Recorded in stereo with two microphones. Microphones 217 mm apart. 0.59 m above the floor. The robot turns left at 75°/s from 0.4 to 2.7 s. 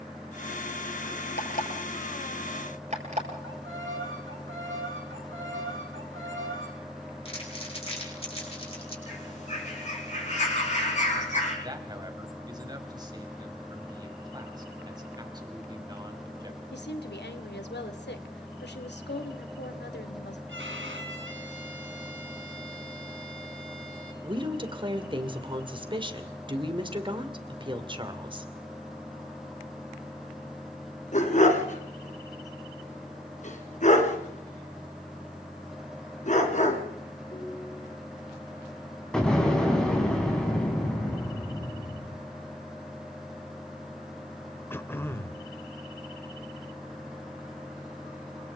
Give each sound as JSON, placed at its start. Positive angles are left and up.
{"t": 1.4, "sound": "an alarm clock", "side_deg": 65, "distance_m": 8.0}
{"t": 3.4, "sound": "a violin", "side_deg": -75, "distance_m": 5.0}
{"t": 7.2, "sound": "crumpling", "side_deg": 30, "distance_m": 9.0}
{"t": 9.1, "sound": "a bird", "side_deg": 35, "distance_m": 7.5}
{"t": 11.6, "sound": "a man speaking", "side_deg": -20, "distance_m": 4.0}
{"t": 16.7, "sound": "a woman speaking", "side_deg": 60, "distance_m": 2.0}
{"t": 20.5, "sound": "a violin", "side_deg": -75, "distance_m": 3.0}
{"t": 24.2, "sound": "a woman speaking", "side_deg": -25, "distance_m": 2.5}
{"t": 31.1, "sound": "a dog barking", "side_deg": 35, "distance_m": 3.0}
{"t": 37.3, "sound": "a ringtone", "side_deg": 25, "distance_m": 9.5}
{"t": 39.1, "sound": "an explosion", "side_deg": 5, "distance_m": 5.5}
{"t": 44.7, "sound": "throat clearing", "side_deg": 10, "distance_m": 1.1}